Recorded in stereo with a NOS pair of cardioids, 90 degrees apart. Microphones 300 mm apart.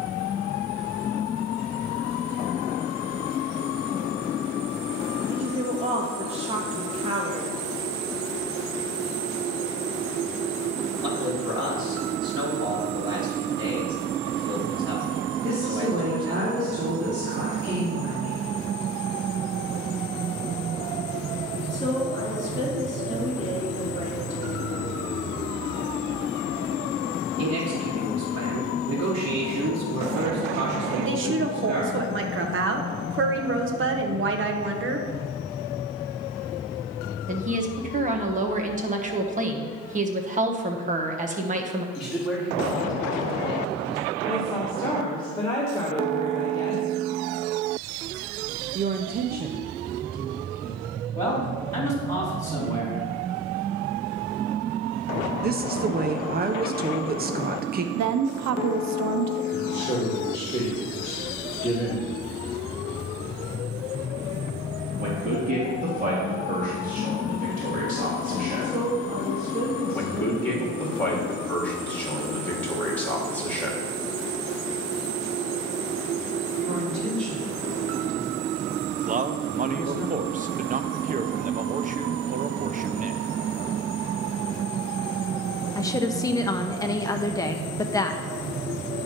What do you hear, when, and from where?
5.3 s a woman speaking: 20° right, 1.4 m
11.0 s a man speaking: 15° right, 4 m
15.4 s a woman speaking: 25° right, 3.5 m
21.7 s a woman speaking: 15° left, 4 m
27.4 s a man speaking: 55° right, 1.8 m
30.9 s a woman speaking: 45° right, 1.3 m
37.3 s a woman speaking: 25° right, 1.4 m
42.0 s a man speaking: straight ahead, 3 m
44.2 s a woman speaking: 15° left, 2 m
48.8 s a woman speaking: 30° right, 0.6 m
51.1 s a man speaking: 10° left, 3.5 m
55.4 s a woman speaking: 30° right, 0.8 m
58.0 s a woman speaking: 65° right, 0.8 m
59.5 s a man speaking: 10° left, 2.5 m
65.0 s a man speaking: 25° right, 2.5 m
68.6 s a woman speaking: 20° right, 1.8 m
69.9 s a man speaking: 5° left, 3 m
76.6 s a woman speaking: 5° left, 3.5 m
79.0 s a man speaking: 25° right, 0.7 m
85.8 s a woman speaking: 10° left, 0.8 m